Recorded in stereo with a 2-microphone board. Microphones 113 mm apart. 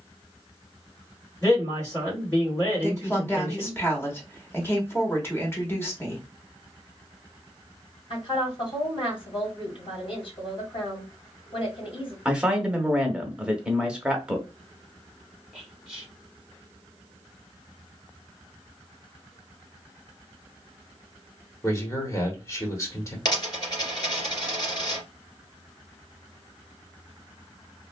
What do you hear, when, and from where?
1.4 s a man speaking: 20° left (ahead or behind), 2.0 m
2.8 s a woman speaking: 20° left (ahead or behind), 1.2 m
8.1 s a woman speaking: 50° left (ahead or behind), 2 m
12.2 s a woman speaking: 10° right (ahead or behind), 0.8 m
15.5 s whispering: centre (ahead or behind), 1.0 m
21.6 s a man speaking: 25° left (ahead or behind), 1.3 m
23.2 s a dropped coin: 40° left (ahead or behind), 1.9 m